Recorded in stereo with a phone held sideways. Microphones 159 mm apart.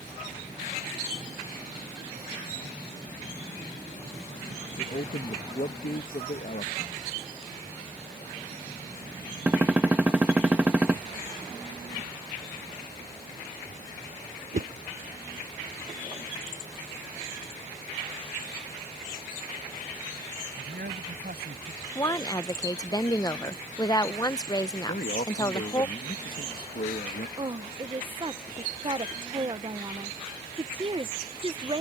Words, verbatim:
Open the floodgates of the elephant. One advocates bending over without once raising up until the whole... Oh, it is such a pathetic tale, Diana. He fears he's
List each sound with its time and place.
4.8 s a man speaking: 55° left (ahead or behind)
9.5 s a gunshot: 10° right (ahead or behind)
14.5 s a whoosh: 60° right (ahead or behind)
20.6 s a man speaking: 80° right
21.9 s a woman speaking: 25° left (ahead or behind)
24.9 s a man speaking: 70° left (ahead or behind)
27.4 s a woman speaking: 30° right (ahead or behind)